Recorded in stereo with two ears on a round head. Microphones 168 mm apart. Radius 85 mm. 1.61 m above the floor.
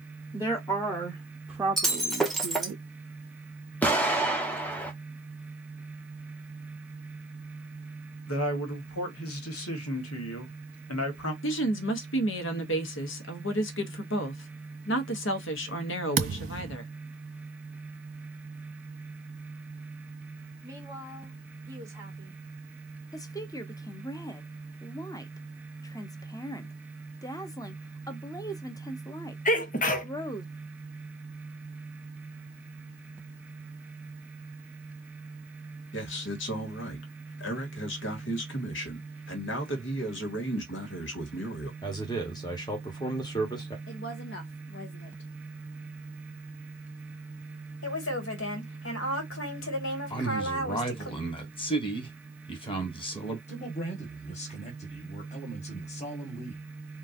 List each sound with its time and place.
0.3 s a woman speaking: 20° left (ahead or behind), 1.1 m; by 2.8 s 75° right (ahead or behind), 0.6 m
1.8 s breaking glass: centre (ahead or behind), 1.0 m
3.8 s an explosion: 10° left (ahead or behind), 1.0 m
8.3 s a man speaking: 80° left, 1.3 m
11.4 s a woman speaking: 75° left (ahead or behind), 0.9 m
16.2 s a thud: 40° right (ahead or behind), 2 m
20.6 s a woman speaking: 15° right (ahead or behind), 2 m
23.1 s a woman speaking: 20° left (ahead or behind), 0.7 m
29.4 s a sneeze: 45° left (ahead or behind), 0.8 m
35.9 s a man speaking: 70° left (ahead or behind), 1.3 m
41.8 s a man speaking: 20° left (ahead or behind), 1.1 m
43.9 s a woman speaking: 65° left (ahead or behind), 0.8 m
47.8 s a woman speaking: 80° left, 1.6 m
50.1 s a man speaking: 30° left (ahead or behind), 1.4 m
53.5 s a man speaking: 40° left (ahead or behind), 1.3 m